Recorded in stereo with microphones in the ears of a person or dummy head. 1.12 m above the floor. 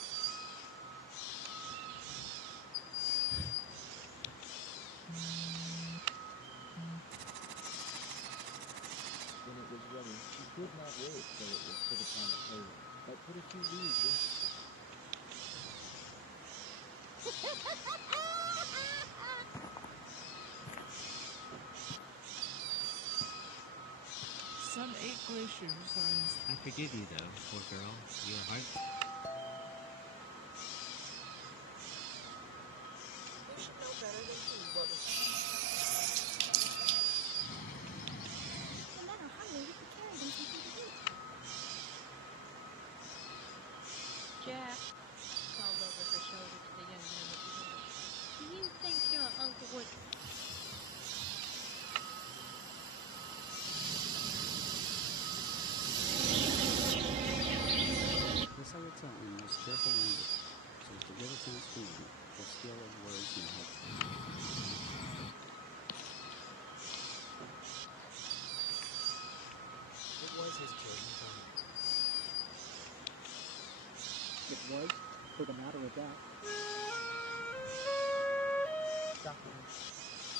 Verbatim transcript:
When it was ready, she did not wait till it was put upon a table, but put a few leaves in it. Some eight glaciers are in... I forgive you, though, poor girl. Your heart... You should know better than me what was... No matter how late you carry them, something to eat. Jack called over her shoulder to the young man at the window. Do you think your uncle would... I will tell in most careful language, so as to give a chance to them, the skill of words may help them. It was his chosen time. It was, for the matter of that. Doctor.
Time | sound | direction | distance
3.3 | breathing | 15° left (ahead or behind) | ?
4.9 | a phone buzzing | 5° left (ahead or behind) | ?
7.1 | typing on a keyboard | 60° right (ahead or behind) | ?
9.4 | a man speaking | 30° left (ahead or behind) | ?
17.2 | laughter | 15° right (ahead or behind) | ?
19.5 | footsteps | 15° left (ahead or behind) | ?
24.6 | a woman speaking | 45° right (ahead or behind) | ?
26.5 | a man speaking | 45° left (ahead or behind) | ?
28.8 | a doorbell | 15° left (ahead or behind) | ?
33.5 | a woman speaking | 65° right (ahead or behind) | ?
35.1 | a running tap | 75° right (ahead or behind) | ?
37.4 | a bird | 50° left (ahead or behind) | ?
39.0 | a woman speaking | 70° right (ahead or behind) | ?
44.4 | a woman speaking | 5° right (ahead or behind) | ?
50.0 | a hiss | 25° right (ahead or behind) | ?
56.0 | a bird | 35° right (ahead or behind) | ?
58.6 | a man speaking | 20° left (ahead or behind) | ?
63.8 | a bird | 30° left (ahead or behind) | ?
65.4 | footsteps | 55° left (ahead or behind) | ?
70.2 | a man speaking | 85° left | ?
74.5 | a man speaking | 50° right (ahead or behind) | ?
76.4 | a flute | 5° left (ahead or behind) | ?
79.2 | a man speaking | 10° left (ahead or behind) | ?